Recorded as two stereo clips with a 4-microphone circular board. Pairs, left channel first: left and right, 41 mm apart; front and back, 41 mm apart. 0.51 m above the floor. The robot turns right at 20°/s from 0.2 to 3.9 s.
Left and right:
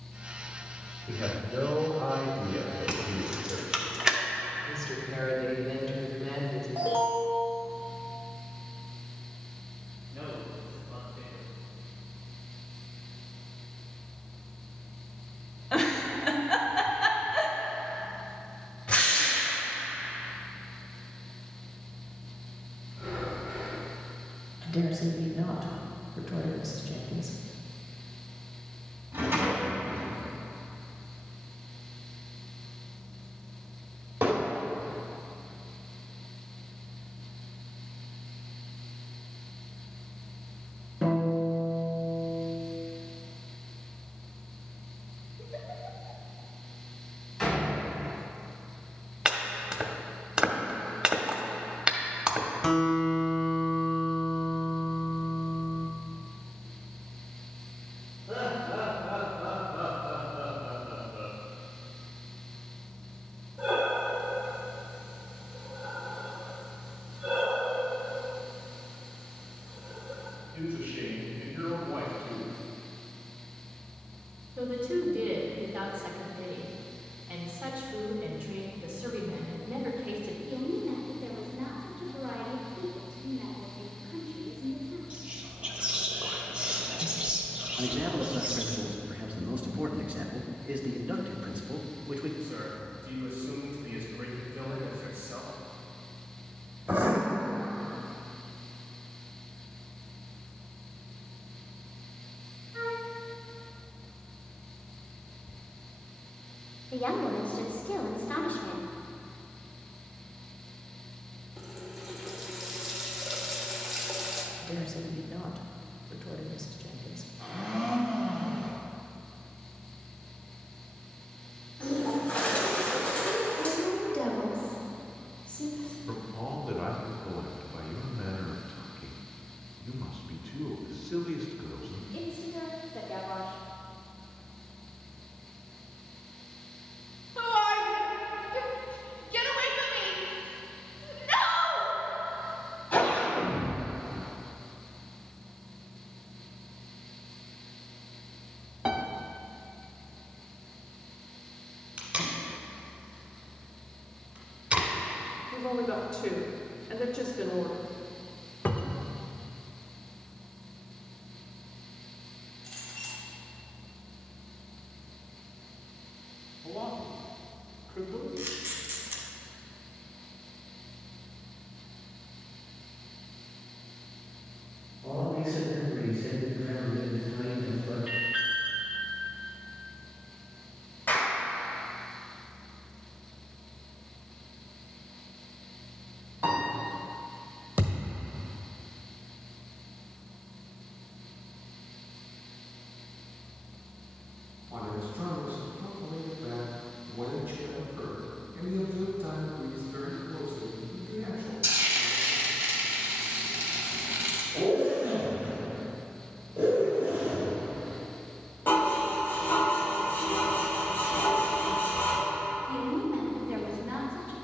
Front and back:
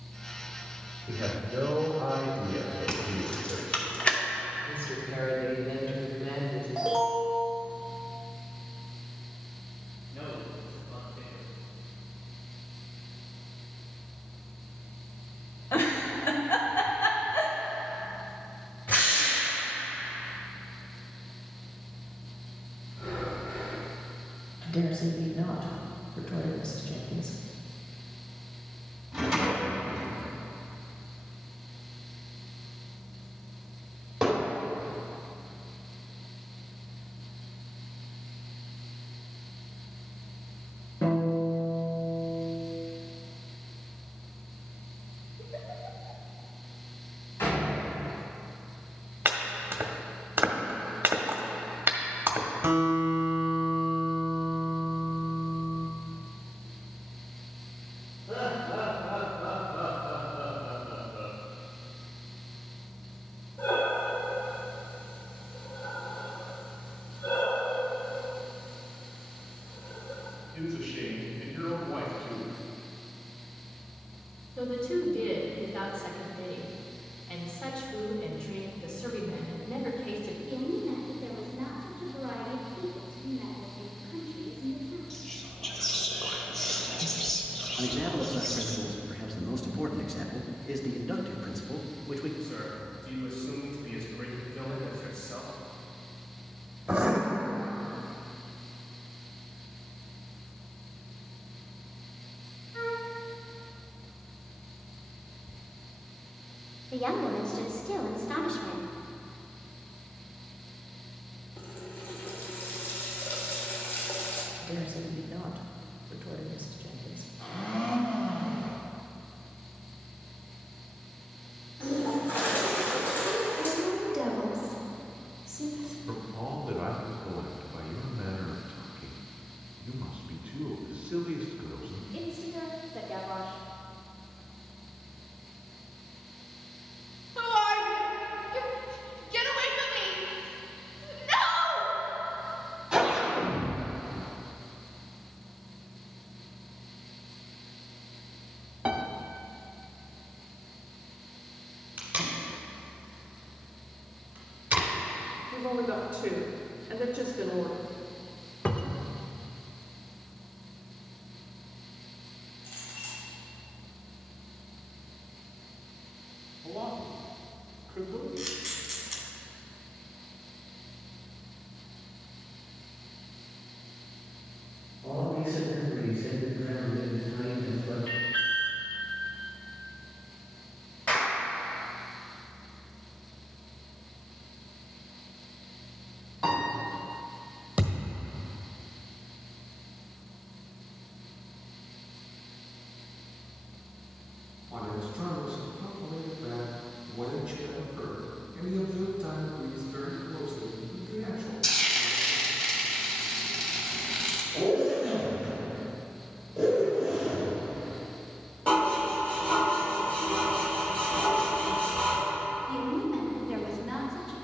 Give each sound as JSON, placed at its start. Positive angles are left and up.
{"t": 1.1, "sound": "a man speaking", "azimuth_deg": -170, "distance_m": 1.6}
{"t": 2.9, "sound": "keys jangling", "azimuth_deg": -45, "distance_m": 0.7}
{"t": 4.7, "sound": "a woman speaking", "azimuth_deg": 10, "distance_m": 1.4}
{"t": 6.8, "sound": "an alarm", "azimuth_deg": -105, "distance_m": 1.8}
{"t": 10.1, "sound": "a man speaking", "azimuth_deg": -25, "distance_m": 2.0}
{"t": 15.7, "sound": "a giggle", "azimuth_deg": 10, "distance_m": 0.8}
{"t": 18.9, "sound": "a drill", "azimuth_deg": 25, "distance_m": 3.0}
{"t": 22.9, "sound": "breathing", "azimuth_deg": -30, "distance_m": 2.5}
{"t": 24.6, "sound": "a woman speaking", "azimuth_deg": 0, "distance_m": 0.7}
{"t": 29.1, "sound": "a rattle", "azimuth_deg": -95, "distance_m": 2.5}
{"t": 34.2, "sound": "hammering", "azimuth_deg": -95, "distance_m": 2.0}
{"t": 41.0, "sound": "a guitar", "azimuth_deg": -10, "distance_m": 2.5}
{"t": 45.4, "sound": "a giggle", "azimuth_deg": 20, "distance_m": 1.4}
{"t": 47.4, "sound": "a door slam", "azimuth_deg": 10, "distance_m": 2.5}
{"t": 49.2, "sound": "chopping", "azimuth_deg": -155, "distance_m": 0.6}
{"t": 52.6, "sound": "a guitar", "azimuth_deg": 165, "distance_m": 0.7}
{"t": 58.3, "sound": "laughter", "azimuth_deg": -15, "distance_m": 1.8}
{"t": 63.6, "sound": "breathing", "azimuth_deg": -25, "distance_m": 0.8}
{"t": 70.5, "sound": "a man speaking", "azimuth_deg": -85, "distance_m": 2.5}
{"t": 74.6, "sound": "a woman speaking", "azimuth_deg": -60, "distance_m": 1.5}
{"t": 80.5, "sound": "a woman speaking", "azimuth_deg": -130, "distance_m": 1.2}
{"t": 85.1, "sound": "whispering", "azimuth_deg": -70, "distance_m": 0.8}
{"t": 87.8, "sound": "a man speaking", "azimuth_deg": -80, "distance_m": 0.8}
{"t": 92.4, "sound": "a man speaking", "azimuth_deg": -75, "distance_m": 2.0}
{"t": 96.9, "sound": "writing", "azimuth_deg": -120, "distance_m": 1.4}
{"t": 102.7, "sound": "a flute", "azimuth_deg": -40, "distance_m": 1.4}
{"t": 105.5, "sound": "a squeak", "azimuth_deg": -95, "distance_m": 1.7}
{"t": 106.9, "sound": "a woman speaking", "azimuth_deg": 60, "distance_m": 1.1}
{"t": 111.6, "sound": "a running tap", "azimuth_deg": -5, "distance_m": 1.0}
{"t": 114.5, "sound": "a woman speaking", "azimuth_deg": 155, "distance_m": 0.8}
{"t": 117.4, "sound": "a blender", "azimuth_deg": -20, "distance_m": 1.1}
{"t": 121.8, "sound": "a bird", "azimuth_deg": 25, "distance_m": 2.5}
{"t": 123.2, "sound": "a woman speaking", "azimuth_deg": 110, "distance_m": 1.4}
{"t": 126.1, "sound": "a man speaking", "azimuth_deg": 170, "distance_m": 1.0}
{"t": 132.1, "sound": "a woman speaking", "azimuth_deg": 100, "distance_m": 1.0}
{"t": 137.4, "sound": "a shout", "azimuth_deg": 60, "distance_m": 1.2}
{"t": 142.9, "sound": "a whoosh", "azimuth_deg": 110, "distance_m": 1.6}
{"t": 148.8, "sound": "a piano", "azimuth_deg": -140, "distance_m": 0.6}
{"t": 152.0, "sound": "tape being pulled", "azimuth_deg": -140, "distance_m": 1.4}
{"t": 155.5, "sound": "a woman speaking", "azimuth_deg": 145, "distance_m": 0.8}
{"t": 158.7, "sound": "a cupboard door", "azimuth_deg": 55, "distance_m": 0.5}
{"t": 162.6, "sound": "a clink", "azimuth_deg": 10, "distance_m": 1.9}
{"t": 166.6, "sound": "a man speaking", "azimuth_deg": 140, "distance_m": 1.1}
{"t": 168.4, "sound": "a camera shutter", "azimuth_deg": -100, "distance_m": 1.1}
{"t": 175.0, "sound": "a man speaking", "azimuth_deg": 15, "distance_m": 2.5}
{"t": 178.1, "sound": "an alarm", "azimuth_deg": -30, "distance_m": 0.9}
{"t": 181.1, "sound": "a clap", "azimuth_deg": 50, "distance_m": 2.0}
{"t": 186.4, "sound": "a piano", "azimuth_deg": -85, "distance_m": 2.5}
{"t": 187.8, "sound": "a thud", "azimuth_deg": -120, "distance_m": 1.5}
{"t": 194.7, "sound": "a man speaking", "azimuth_deg": -115, "distance_m": 2.5}
{"t": 201.6, "sound": "frying", "azimuth_deg": -80, "distance_m": 1.4}
{"t": 204.5, "sound": "a zipper", "azimuth_deg": -100, "distance_m": 2.5}
{"t": 208.7, "sound": "dishes clattering", "azimuth_deg": 60, "distance_m": 1.8}
{"t": 212.7, "sound": "a woman speaking", "azimuth_deg": -90, "distance_m": 1.5}